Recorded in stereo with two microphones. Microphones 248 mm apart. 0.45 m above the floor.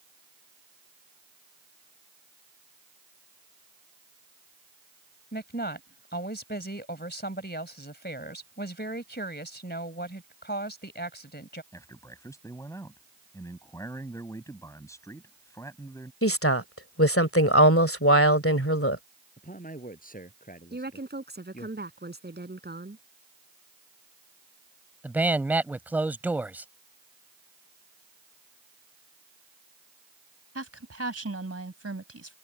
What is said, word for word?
McNutt, always busy over somebody else's affairs, was very curious to know what had caused the accident. After breakfast, they went out, and inquiring their way to Bond Street, flattened their... She stopped, with something almost wild in her look. Upon my word, sir, cried Elizabeth. You reckon folks ever you... come back once they're dead and gone? The band met with closed doors. Have compassion on my infirmities.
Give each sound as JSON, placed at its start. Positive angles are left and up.
{"t": 5.3, "sound": "a woman speaking", "side_deg": 45}
{"t": 11.7, "sound": "a man speaking", "side_deg": 15}
{"t": 16.2, "sound": "a woman speaking", "side_deg": 65}
{"t": 19.4, "sound": "a man speaking", "side_deg": 35}
{"t": 20.7, "sound": "a woman speaking", "side_deg": -40}
{"t": 25.0, "sound": "a man speaking", "side_deg": -5}
{"t": 30.6, "sound": "a woman speaking", "side_deg": -75}